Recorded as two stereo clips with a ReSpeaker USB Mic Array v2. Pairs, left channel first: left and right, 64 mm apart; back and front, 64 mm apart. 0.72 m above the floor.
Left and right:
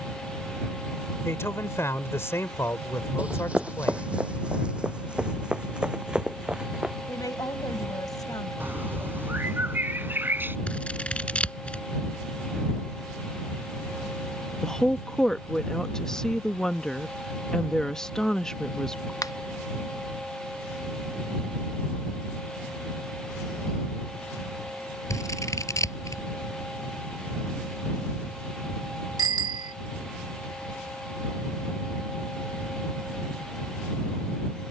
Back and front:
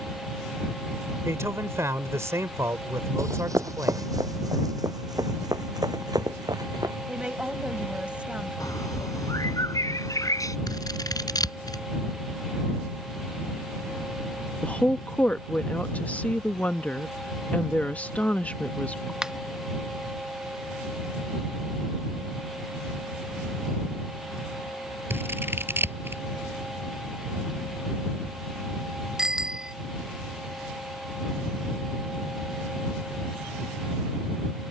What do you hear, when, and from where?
1.2 s a man speaking: 45° left
3.2 s running footsteps: 25° right; by 7.0 s 15° right
7.1 s a woman speaking: 75° left
8.6 s a bird: 150° right
10.7 s scissors: 160° left
14.6 s a woman speaking: 155° left
19.2 s a finger snap: 80° left
25.1 s scissors: 55° left
29.2 s a bicycle bell: 85° right